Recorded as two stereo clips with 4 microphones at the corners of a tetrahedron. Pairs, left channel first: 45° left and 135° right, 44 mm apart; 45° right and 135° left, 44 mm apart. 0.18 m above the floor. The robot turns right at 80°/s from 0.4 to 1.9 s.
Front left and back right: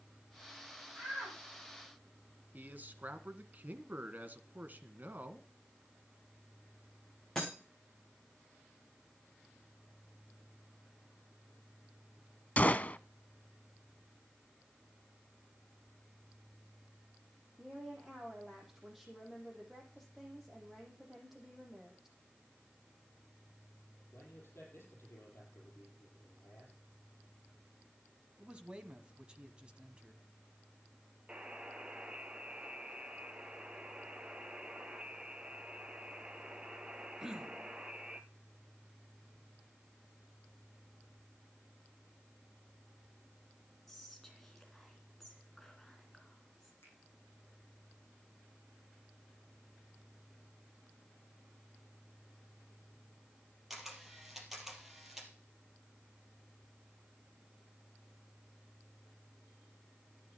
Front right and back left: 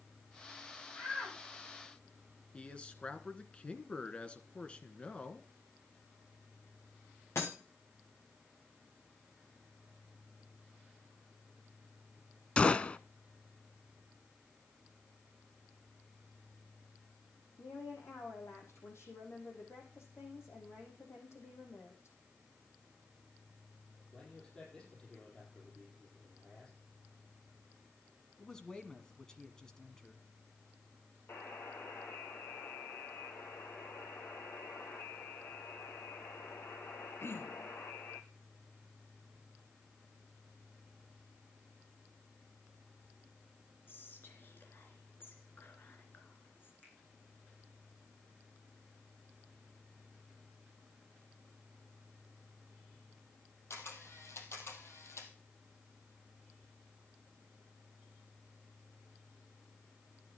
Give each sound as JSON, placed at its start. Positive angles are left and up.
{"t": 0.9, "sound": "a shout", "azimuth_deg": -100, "distance_m": 9.0}
{"t": 2.5, "sound": "a man speaking", "azimuth_deg": -100, "distance_m": 1.6}
{"t": 7.3, "sound": "breaking glass", "azimuth_deg": -35, "distance_m": 8.0}
{"t": 12.6, "sound": "a gunshot", "azimuth_deg": 5, "distance_m": 0.6}
{"t": 17.6, "sound": "a woman speaking", "azimuth_deg": -50, "distance_m": 6.0}
{"t": 24.1, "sound": "a man speaking", "azimuth_deg": 20, "distance_m": 6.5}
{"t": 28.4, "sound": "a man speaking", "azimuth_deg": -100, "distance_m": 1.5}
{"t": 31.3, "sound": "a buzzer", "azimuth_deg": -65, "distance_m": 1.3}
{"t": 37.2, "sound": "throat clearing", "azimuth_deg": -60, "distance_m": 1.4}
{"t": 43.9, "sound": "whispering", "azimuth_deg": -40, "distance_m": 2.5}
{"t": 46.8, "sound": "a finger snap", "azimuth_deg": 5, "distance_m": 6.5}
{"t": 53.7, "sound": "a camera shutter", "azimuth_deg": -55, "distance_m": 3.5}